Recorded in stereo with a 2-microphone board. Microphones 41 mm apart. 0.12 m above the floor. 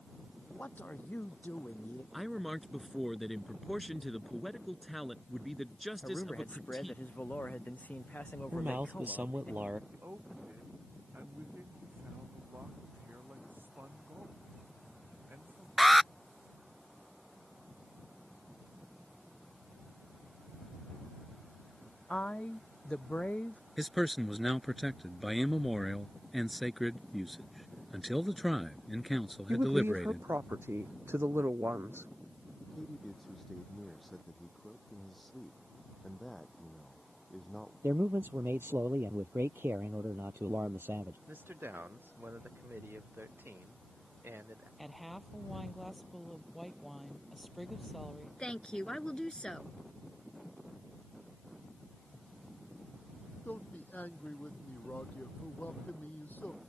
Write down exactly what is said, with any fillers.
What are you doing here? I remarked before that in proportion to the poetical talent would be the justice a rumor of a had critique. Spread that his volor had been seen passing over Her mouth was somewhat large. Opened it, and within he found a rock of hair like spun gold. And some... I, the brave... His person was now protected by immemorial and sacred usage, until the tribe and council had deliberated. He would leave her property to the little ones. Katiebids who stayed near said that he croaked in his sleep, and that, you know, is not... Their movements were made slowly and with great care in order not to alarm the savage. Mister Downs, one of the committee of thirteen, and... Add half a wine glassful of white wine, a sprig of celery... Thank you, I will do so. Don't be angry with me, Roger, for welcoming you so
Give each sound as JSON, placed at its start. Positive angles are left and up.
{"t": 0.5, "sound": "a man speaking", "side_deg": 45}
{"t": 2.1, "sound": "a man speaking", "side_deg": 0}
{"t": 6.0, "sound": "a man speaking", "side_deg": 40}
{"t": 8.5, "sound": "a man speaking", "side_deg": -40}
{"t": 9.9, "sound": "a woman speaking", "side_deg": -55}
{"t": 15.8, "sound": "an alarm", "side_deg": -5}
{"t": 22.1, "sound": "a woman speaking", "side_deg": 35}
{"t": 23.8, "sound": "a man speaking", "side_deg": 0}
{"t": 29.5, "sound": "a woman speaking", "side_deg": -75}
{"t": 32.6, "sound": "a man speaking", "side_deg": 10}
{"t": 37.8, "sound": "a man speaking", "side_deg": -60}
{"t": 41.3, "sound": "a man speaking", "side_deg": -60}
{"t": 44.8, "sound": "a woman speaking", "side_deg": 5}
{"t": 48.4, "sound": "a woman speaking", "side_deg": 20}
{"t": 53.5, "sound": "a man speaking", "side_deg": 40}